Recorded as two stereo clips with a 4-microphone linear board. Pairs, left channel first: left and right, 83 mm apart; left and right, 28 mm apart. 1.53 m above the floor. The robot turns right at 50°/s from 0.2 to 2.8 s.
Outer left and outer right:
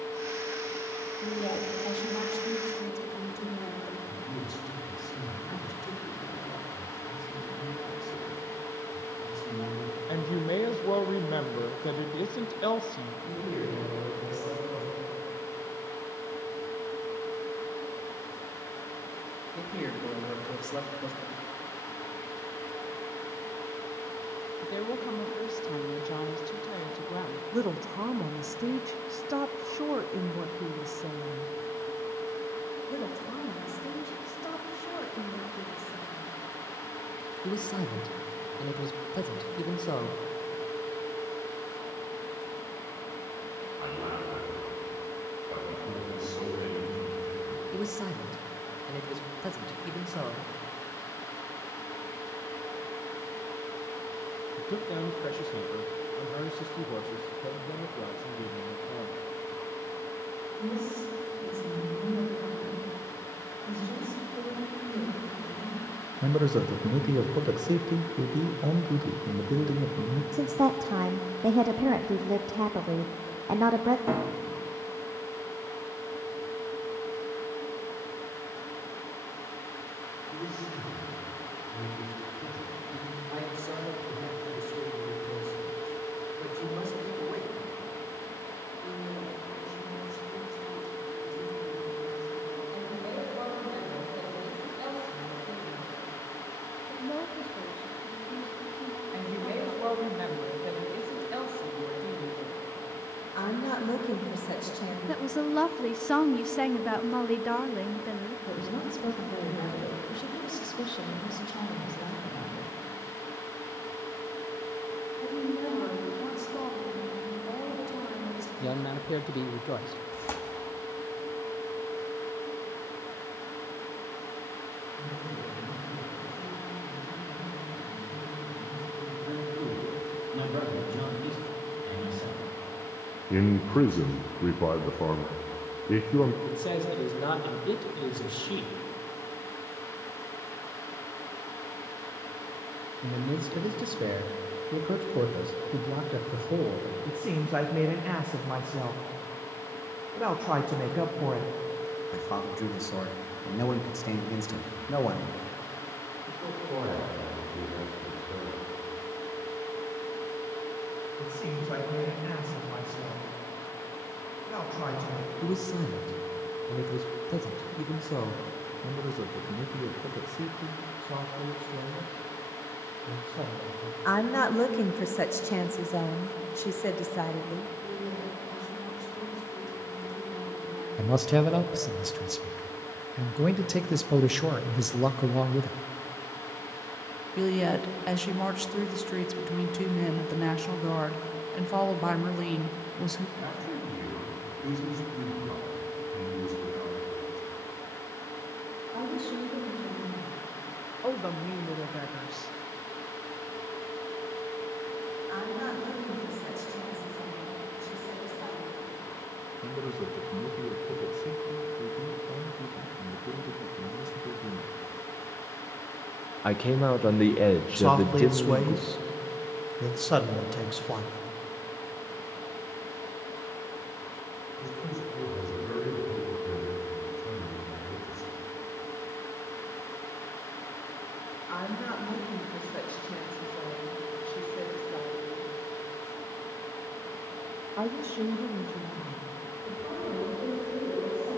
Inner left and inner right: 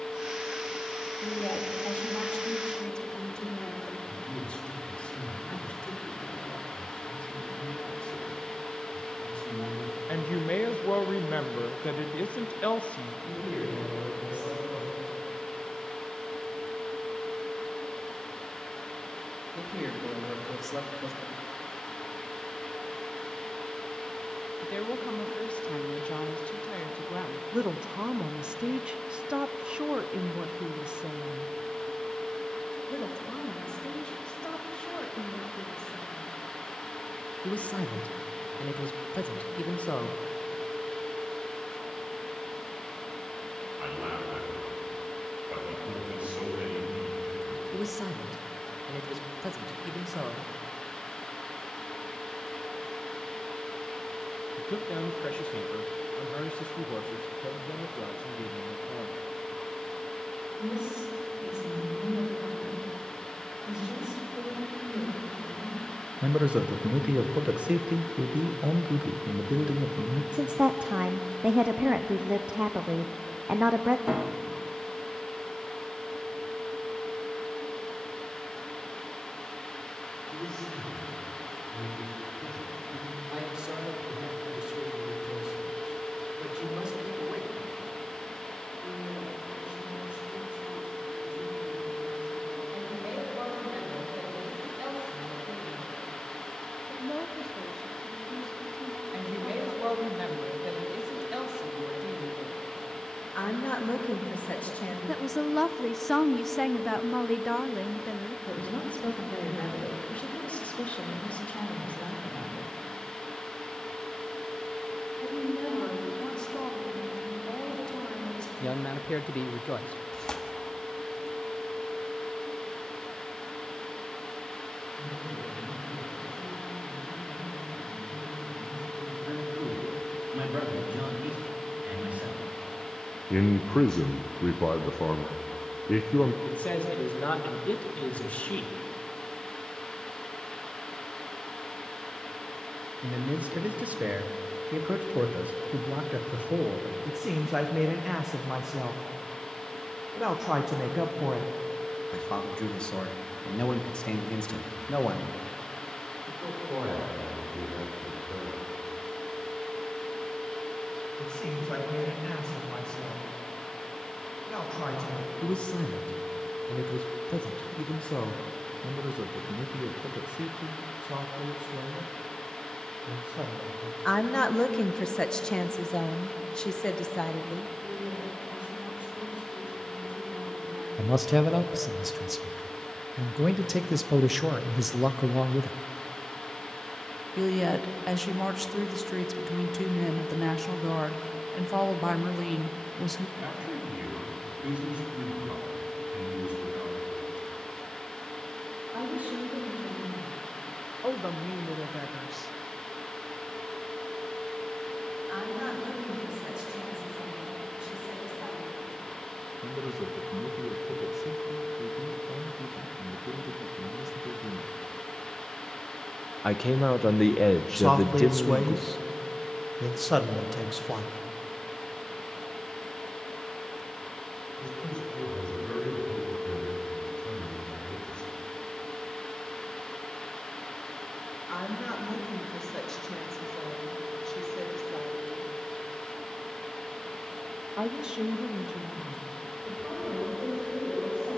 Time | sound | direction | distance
1.2 | a woman speaking | 65° left | 3 m
4.0 | a man speaking | 50° left (ahead or behind) | 4.5 m
10.1 | a woman speaking | 60° left (ahead or behind) | 0.9 m
13.2 | a man speaking | 65° right (ahead or behind) | 10 m
19.6 | a man speaking | 10° left (ahead or behind) | 2.5 m
24.6 | a woman speaking | 55° left (ahead or behind) | 1.1 m
27.5 | a woman speaking | 40° right (ahead or behind) | 0.6 m
32.9 | a woman speaking | 40° left (ahead or behind) | 2.5 m
37.4 | a man speaking | 65° left (ahead or behind) | 1.1 m
43.8 | a man speaking | 60° right (ahead or behind) | 8 m
47.7 | a man speaking | 5° right (ahead or behind) | 1.5 m
54.6 | a man speaking | 55° left (ahead or behind) | 1.0 m
60.6 | a woman speaking | 30° right (ahead or behind) | 7.5 m
66.2 | a man speaking | 55° right (ahead or behind) | 1.2 m
70.3 | a woman speaking | 50° right (ahead or behind) | 0.8 m
74.1 | a piano | 30° right (ahead or behind) | 0.5 m
80.3 | a man speaking | 20° left (ahead or behind) | 4 m
83.3 | a man speaking | 30° right (ahead or behind) | 3.5 m
88.8 | a woman speaking | 50° right (ahead or behind) | 5.5 m
92.7 | a woman speaking | 60° right (ahead or behind) | 7.5 m
96.9 | a woman speaking | 20° left (ahead or behind) | 2.5 m
99.1 | a woman speaking | 25° right (ahead or behind) | 2.5 m
103.3 | a woman speaking | 80° left | 2.5 m
105.1 | a woman speaking | 10° left (ahead or behind) | 0.7 m
108.5 | a woman speaking | 70° left (ahead or behind) | 3 m
115.2 | a woman speaking | 35° left (ahead or behind) | 4.5 m
118.6 | a man speaking | 65° left (ahead or behind) | 0.6 m
120.1 | tearing paper | 30° left (ahead or behind) | 1.9 m
125.0 | a man speaking | 80° right | 9 m
129.2 | a man speaking | 80° right | 4 m
133.3 | a man speaking | 25° left (ahead or behind) | 0.8 m
136.4 | a man speaking | 70° left (ahead or behind) | 2 m
143.0 | a man speaking | 80° right | 1.3 m
147.1 | a man speaking | 20° right (ahead or behind) | 1.3 m
152.1 | a man speaking | 40° left (ahead or behind) | 1.5 m
156.3 | a man speaking | 50° right (ahead or behind) | 4.5 m
161.2 | a man speaking | 25° left (ahead or behind) | 6.5 m
165.4 | a man speaking | 45° left (ahead or behind) | 1.2 m
168.8 | a man speaking | 45° right (ahead or behind) | 1.2 m
171.0 | a man speaking | 80° right | 1.4 m
174.1 | a woman speaking | 30° left (ahead or behind) | 1.2 m
177.8 | a woman speaking | 50° right (ahead or behind) | 6.5 m
181.0 | a man speaking | 5° right (ahead or behind) | 0.8 m
187.4 | a woman speaking | 5° left (ahead or behind) | 1.2 m
193.4 | a man speaking | 45° right (ahead or behind) | 4 m
198.9 | a woman speaking | 75° right (ahead or behind) | 4 m
201.0 | a woman speaking | 5° left (ahead or behind) | 1.0 m
205.3 | a woman speaking | 35° right (ahead or behind) | 8.5 m
209.6 | a man speaking | 10° right (ahead or behind) | 1.4 m
216.4 | a man speaking | 15° left (ahead or behind) | 0.6 m
217.8 | a man speaking | 5° left (ahead or behind) | 1.4 m
224.6 | a man speaking | 40° left (ahead or behind) | 6.5 m
231.5 | a woman speaking | 20° left (ahead or behind) | 3 m
237.8 | a woman speaking | 30° right (ahead or behind) | 1.7 m
239.7 | a woman speaking | 85° right | 7.5 m